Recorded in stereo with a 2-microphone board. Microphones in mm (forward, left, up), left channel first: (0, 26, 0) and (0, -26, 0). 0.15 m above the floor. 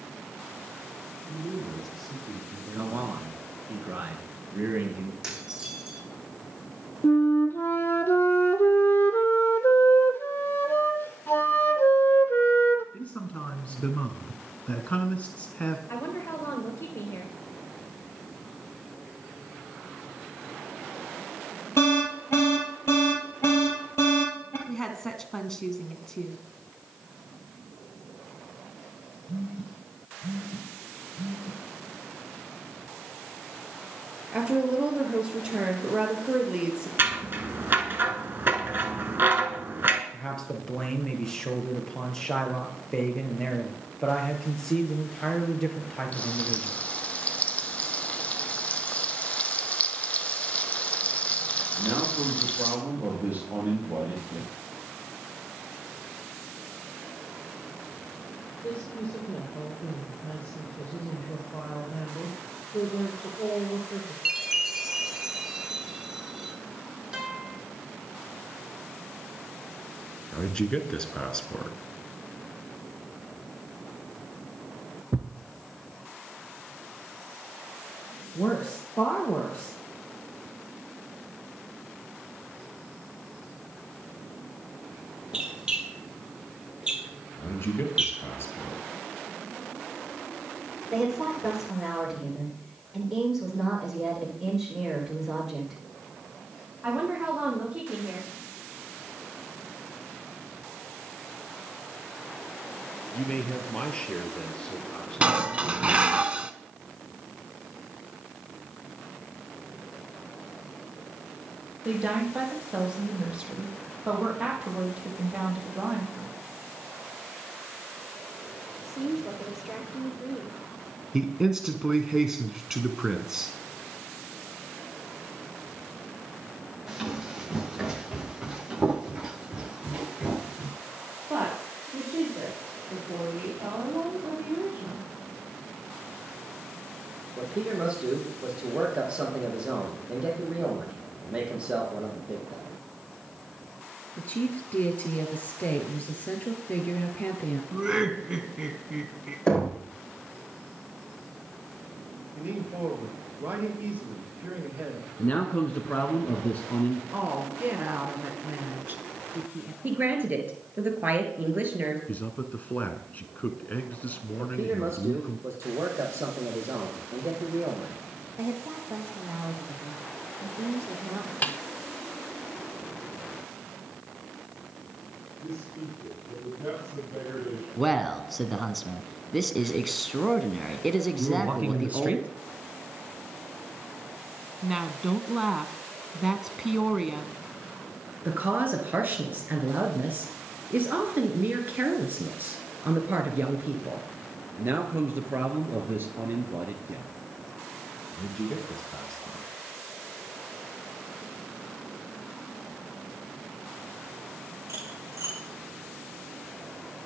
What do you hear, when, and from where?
1.3 s a man speaking: centre (ahead or behind), 6 m
2.7 s a man speaking: 45° right (ahead or behind), 2.5 m
5.2 s dishes clattering: 15° right (ahead or behind), 5.5 m
7.0 s a flute: 45° left (ahead or behind), 1.1 m
12.9 s a man speaking: 30° left (ahead or behind), 1.4 m
15.9 s a woman speaking: 65° left (ahead or behind), 3 m
21.8 s an alarm: 55° left (ahead or behind), 3 m
24.7 s a woman speaking: 10° left (ahead or behind), 1.4 m
29.3 s a phone buzzing: 45° right (ahead or behind), 9.5 m
34.3 s a woman speaking: 25° right (ahead or behind), 3 m
37.0 s scissors: 45° right (ahead or behind), 1.4 m
40.1 s a man speaking: 15° left (ahead or behind), 3 m
46.1 s frying: 30° left (ahead or behind), 1.0 m
51.8 s a man speaking: 35° right (ahead or behind), 5.5 m
58.6 s a woman speaking: 30° left (ahead or behind), 4.5 m
64.2 s a chime: 10° right (ahead or behind), 1.2 m
67.1 s a guitar: 15° right (ahead or behind), 5 m
70.3 s a man speaking: 15° left (ahead or behind), 1.6 m
75.1 s a thud: 55° right (ahead or behind), 1.0 m
78.3 s a woman speaking: 35° left (ahead or behind), 4 m
85.3 s a squeak: 20° right (ahead or behind), 2 m
87.4 s a man speaking: 55° left (ahead or behind), 3.5 m
90.9 s a woman speaking: 10° right (ahead or behind), 9.5 m
96.8 s a woman speaking: 35° right (ahead or behind), 8 m
103.1 s a man speaking: 25° left (ahead or behind), 2.5 m
105.2 s dishes clattering: 25° right (ahead or behind), 0.8 m
111.8 s a woman speaking: 25° right (ahead or behind), 5.5 m
118.8 s a woman speaking: centre (ahead or behind), 3 m
121.1 s a man speaking: 10° right (ahead or behind), 1.2 m
126.9 s running footsteps: 10° right (ahead or behind), 8.5 m; by 130.7 s 20° right (ahead or behind), 7 m
131.3 s a woman speaking: 45° right (ahead or behind), 5.5 m
137.4 s a man speaking: 20° right (ahead or behind), 4.5 m
144.2 s a woman speaking: 35° left (ahead or behind), 2.5 m
147.7 s laughter: 15° right (ahead or behind), 1.6 m
149.5 s knocking: 20° left (ahead or behind), 4.5 m
152.3 s a man speaking: 40° right (ahead or behind), 4 m
155.2 s a man speaking: 35° left (ahead or behind), 1.4 m
157.1 s a woman speaking: 40° right (ahead or behind), 2 m
159.8 s a woman speaking: 40° right (ahead or behind), 3 m
162.1 s a man speaking: 35° left (ahead or behind), 1.3 m
164.4 s a man speaking: 70° right (ahead or behind), 4 m
168.4 s a woman speaking: 60° right (ahead or behind), 2.5 m
171.4 s a snare drum: 35° left (ahead or behind), 0.7 m
175.4 s a man speaking: 65° right (ahead or behind), 7 m
177.8 s a man speaking: centre (ahead or behind), 1.1 m
181.2 s a man speaking: 30° right (ahead or behind), 1.3 m
184.6 s a woman speaking: 10° right (ahead or behind), 1.1 m
188.2 s a woman speaking: 45° right (ahead or behind), 2.5 m
194.6 s a man speaking: 45° right (ahead or behind), 2 m
198.1 s a man speaking: 15° left (ahead or behind), 2.5 m
204.7 s cutlery clinking: 85° right, 6 m